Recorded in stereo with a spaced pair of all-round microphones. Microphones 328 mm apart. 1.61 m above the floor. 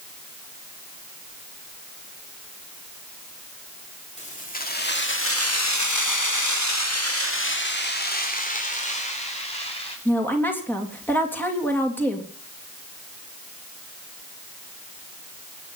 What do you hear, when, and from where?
4.2 s keys jangling: 20° left (ahead or behind), 3 m; by 9.9 s 15° left (ahead or behind), 5.5 m
10.1 s a woman speaking: 5° left (ahead or behind), 3 m